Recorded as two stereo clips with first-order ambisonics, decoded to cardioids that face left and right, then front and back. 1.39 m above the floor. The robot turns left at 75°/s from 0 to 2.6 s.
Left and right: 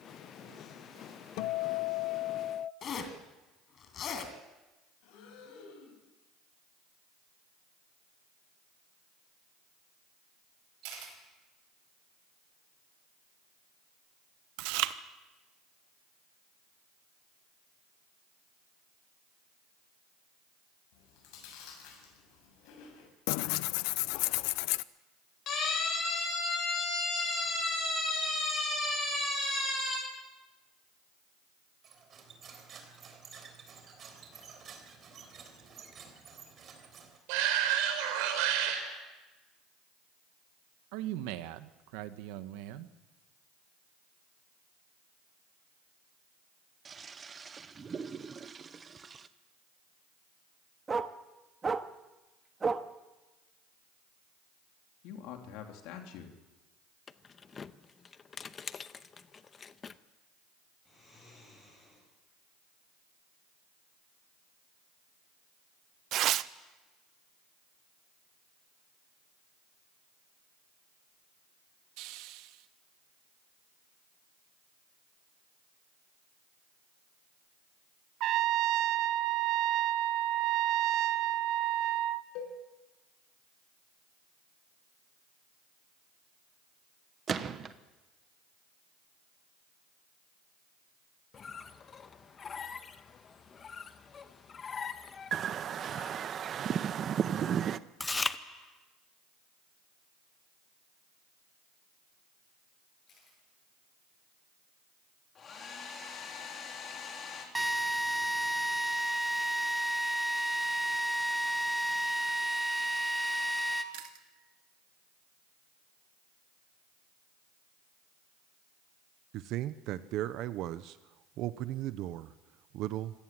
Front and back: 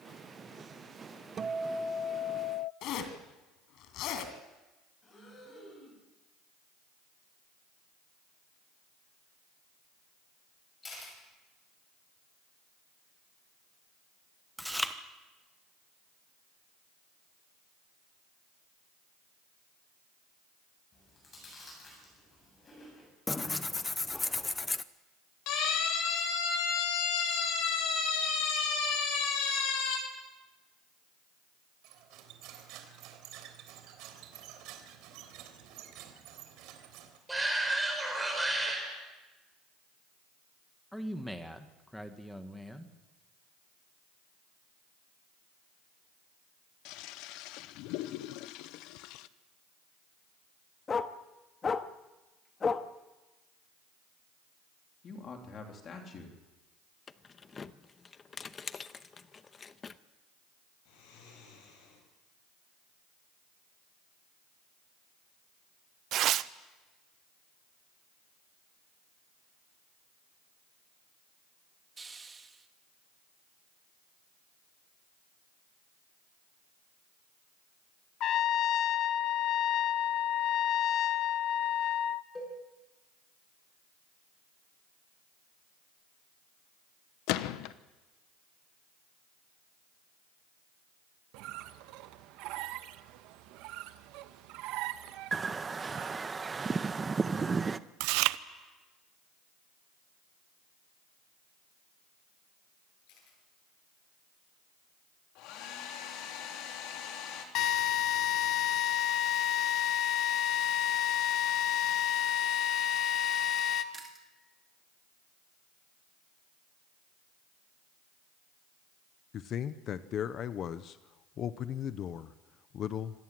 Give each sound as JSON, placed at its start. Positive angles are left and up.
{"t": 1.4, "sound": "a guitar", "azimuth_deg": 115, "distance_m": 1.0}
{"t": 2.8, "sound": "a zipper", "azimuth_deg": 35, "distance_m": 2.5}
{"t": 5.0, "sound": "breathing", "azimuth_deg": 75, "distance_m": 6.0}
{"t": 10.8, "sound": "a camera shutter", "azimuth_deg": -70, "distance_m": 10.0}
{"t": 14.6, "sound": "chewing", "azimuth_deg": -90, "distance_m": 1.1}
{"t": 20.9, "sound": "chewing", "azimuth_deg": 70, "distance_m": 7.5}
{"t": 23.3, "sound": "tearing paper", "azimuth_deg": 80, "distance_m": 0.5}
{"t": 25.5, "sound": "a siren", "azimuth_deg": 35, "distance_m": 8.5}
{"t": 31.8, "sound": "cutlery clinking", "azimuth_deg": -150, "distance_m": 3.5}
{"t": 37.3, "sound": "a shout", "azimuth_deg": -95, "distance_m": 5.0}
{"t": 40.9, "sound": "a man speaking", "azimuth_deg": -90, "distance_m": 1.5}
{"t": 46.9, "sound": "a toilet flushing", "azimuth_deg": -20, "distance_m": 0.8}
{"t": 50.9, "sound": "a dog barking", "azimuth_deg": -40, "distance_m": 0.8}
{"t": 55.0, "sound": "a man speaking", "azimuth_deg": 65, "distance_m": 3.5}
{"t": 57.1, "sound": "keys jangling", "azimuth_deg": 50, "distance_m": 0.6}
{"t": 60.9, "sound": "snoring", "azimuth_deg": 10, "distance_m": 8.5}
{"t": 66.1, "sound": "tearing paper", "azimuth_deg": -135, "distance_m": 0.5}
{"t": 72.0, "sound": "a hiss", "azimuth_deg": -105, "distance_m": 1.1}
{"t": 78.2, "sound": "a trumpet", "azimuth_deg": -50, "distance_m": 0.7}
{"t": 82.3, "sound": "a cowbell", "azimuth_deg": 80, "distance_m": 9.5}
{"t": 87.3, "sound": "a gunshot", "azimuth_deg": -25, "distance_m": 1.0}
{"t": 91.3, "sound": "a squeak", "azimuth_deg": 155, "distance_m": 0.9}
{"t": 95.3, "sound": "a bird", "azimuth_deg": -120, "distance_m": 0.5}
{"t": 98.0, "sound": "chewing", "azimuth_deg": 170, "distance_m": 0.7}
{"t": 103.1, "sound": "a camera shutter", "azimuth_deg": 25, "distance_m": 9.0}
{"t": 105.3, "sound": "a hair dryer", "azimuth_deg": 25, "distance_m": 3.5}
{"t": 107.5, "sound": "a drill", "azimuth_deg": -5, "distance_m": 1.2}
{"t": 113.9, "sound": "chewing", "azimuth_deg": -100, "distance_m": 2.5}
{"t": 119.3, "sound": "a man speaking", "azimuth_deg": -55, "distance_m": 0.7}